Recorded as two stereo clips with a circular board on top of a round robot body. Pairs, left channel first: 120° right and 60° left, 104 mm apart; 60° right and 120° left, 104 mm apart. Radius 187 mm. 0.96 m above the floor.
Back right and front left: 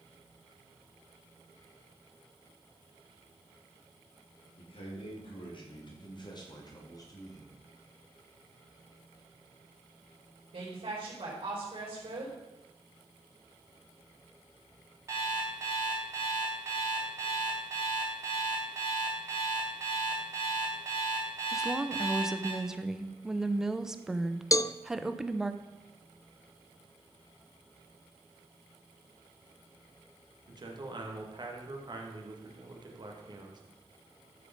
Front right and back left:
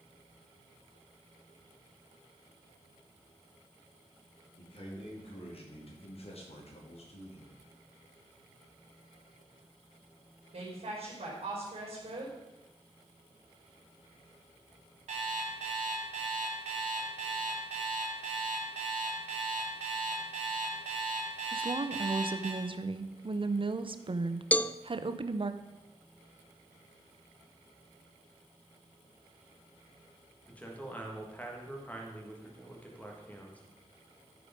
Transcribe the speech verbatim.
He kindly encouraged me to confess my troubles to him. Manufactured by Oscar S. Road. His long hours of misery, when the mills burned, had opened Mark. The gentle animal patted her kindly with her delicate black hands.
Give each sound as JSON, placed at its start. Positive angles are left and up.
{"t": 4.6, "sound": "a man speaking", "azimuth_deg": -95, "distance_m": 3.0}
{"t": 10.5, "sound": "a woman speaking", "azimuth_deg": 90, "distance_m": 4.5}
{"t": 15.1, "sound": "an alarm clock", "azimuth_deg": 125, "distance_m": 0.8}
{"t": 21.5, "sound": "a woman speaking", "azimuth_deg": 145, "distance_m": 0.8}
{"t": 24.5, "sound": "a cowbell", "azimuth_deg": -125, "distance_m": 0.5}
{"t": 30.5, "sound": "a man speaking", "azimuth_deg": 15, "distance_m": 1.8}